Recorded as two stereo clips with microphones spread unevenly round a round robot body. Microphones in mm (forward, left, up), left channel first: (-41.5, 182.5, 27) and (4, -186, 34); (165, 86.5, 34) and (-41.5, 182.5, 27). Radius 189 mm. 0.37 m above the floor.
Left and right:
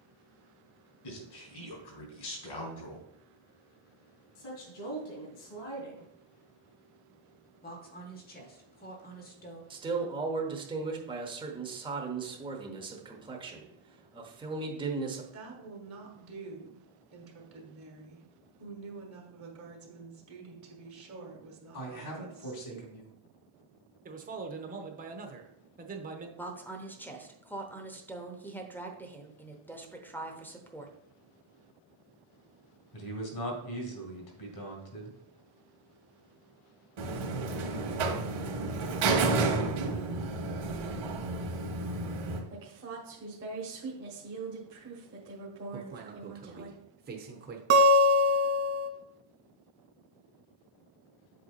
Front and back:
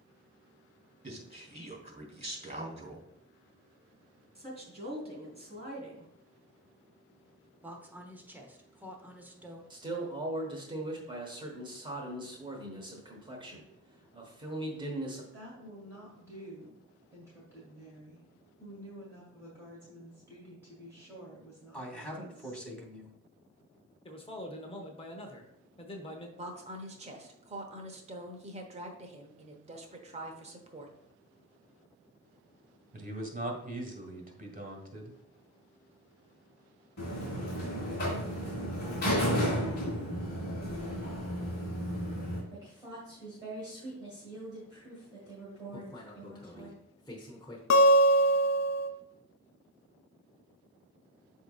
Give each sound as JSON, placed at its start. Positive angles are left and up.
{"t": 1.0, "sound": "a man speaking", "azimuth_deg": 95, "distance_m": 3.0}
{"t": 4.3, "sound": "a woman speaking", "azimuth_deg": 95, "distance_m": 3.0}
{"t": 7.6, "sound": "a woman speaking", "azimuth_deg": 85, "distance_m": 1.2}
{"t": 9.7, "sound": "a man speaking", "azimuth_deg": -155, "distance_m": 1.1}
{"t": 15.3, "sound": "a woman speaking", "azimuth_deg": -130, "distance_m": 2.0}
{"t": 21.7, "sound": "a man speaking", "azimuth_deg": 60, "distance_m": 2.5}
{"t": 24.1, "sound": "a man speaking", "azimuth_deg": -50, "distance_m": 0.8}
{"t": 26.4, "sound": "a woman speaking", "azimuth_deg": 175, "distance_m": 0.9}
{"t": 32.9, "sound": "a man speaking", "azimuth_deg": 110, "distance_m": 2.0}
{"t": 37.0, "sound": "a buzzer", "azimuth_deg": -85, "distance_m": 1.7}
{"t": 42.5, "sound": "a woman speaking", "azimuth_deg": -135, "distance_m": 1.7}
{"t": 45.7, "sound": "a man speaking", "azimuth_deg": -75, "distance_m": 0.8}
{"t": 47.7, "sound": "a guitar", "azimuth_deg": -30, "distance_m": 0.6}